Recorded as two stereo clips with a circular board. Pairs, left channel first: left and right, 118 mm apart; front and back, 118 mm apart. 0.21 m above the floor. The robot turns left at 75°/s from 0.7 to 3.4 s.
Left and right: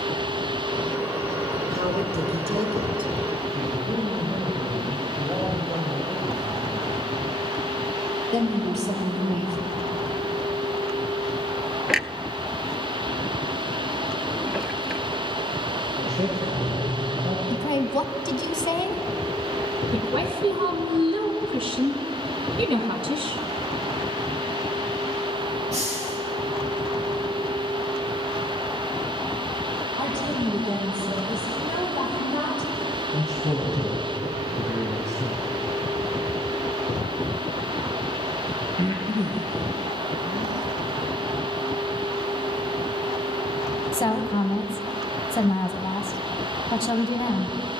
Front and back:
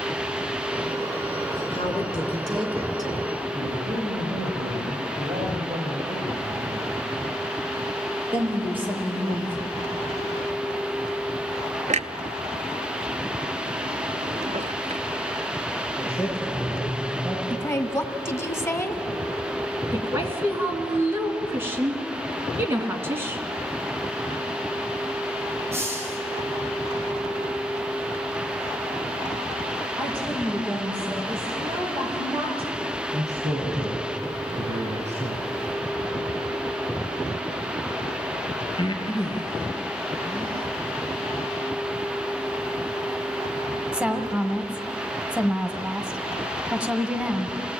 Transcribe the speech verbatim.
How would Piggy take it? Then he will suddenly leave. Okay, what did you say? Take wifey home, little Christian. You know how to. I tell you again, sir, there's no laughing at. That's true. So, comments. Some miles passed. What shall we do now?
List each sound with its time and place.
1.7 s a woman speaking: 30° right, 2.5 m; by 3.1 s 135° right, 2.5 m
3.5 s a man speaking: 150° right, 7 m
8.3 s a woman speaking: 105° right, 5.5 m
11.9 s a clunk: 175° right, 0.6 m
16.0 s a man speaking: 75° right, 9 m
17.5 s a woman speaking: 55° left, 1.5 m
19.9 s a woman speaking: 115° right, 2.5 m
25.7 s a hiss: 110° right, 6 m
30.0 s a woman speaking: 100° right, 9 m
33.1 s a man speaking: 160° right, 5 m
38.8 s breathing: 45° right, 2 m
43.9 s a woman speaking: 100° left, 1.3 m